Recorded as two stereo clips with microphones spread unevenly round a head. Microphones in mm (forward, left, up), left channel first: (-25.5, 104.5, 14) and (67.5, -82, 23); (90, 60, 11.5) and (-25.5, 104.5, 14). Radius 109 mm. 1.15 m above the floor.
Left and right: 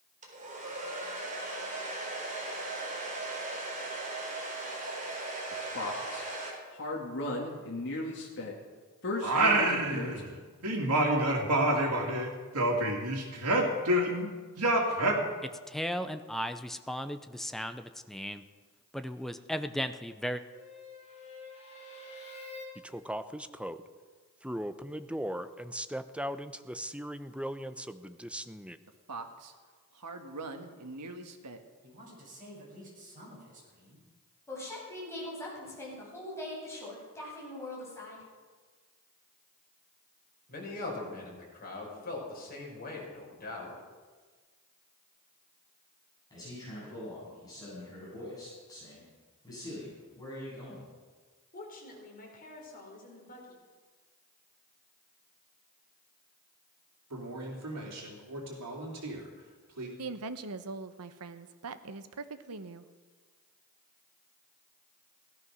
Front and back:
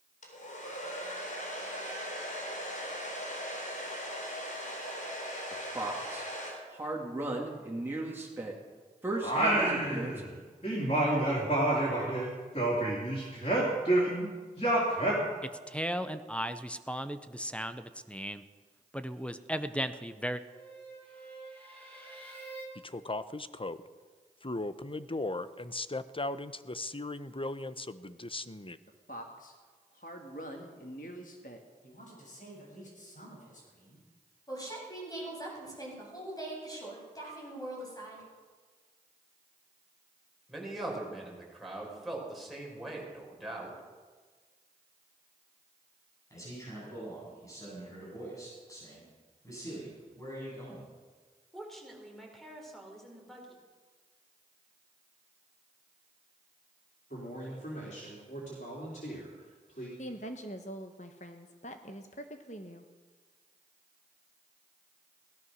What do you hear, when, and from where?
0.2 s a hair dryer: 10° right, 4 m
5.5 s a man speaking: 85° left, 2.5 m
9.2 s singing: 80° right, 2.5 m
15.4 s a man speaking: 40° left, 0.7 m
20.5 s a squeak: 55° left, 6.5 m
22.8 s a man speaking: 20° left, 0.8 m
28.9 s a man speaking: 60° right, 1.6 m
31.8 s a woman speaking: 10° right, 7.5 m
34.5 s a woman speaking: 40° left, 8.5 m
40.5 s a man speaking: 70° left, 6 m
46.3 s a man speaking: 45° left, 9.5 m
51.5 s a woman speaking: 65° left, 4.5 m
57.1 s a man speaking: 65° right, 3 m
60.0 s a woman speaking: 65° right, 1.0 m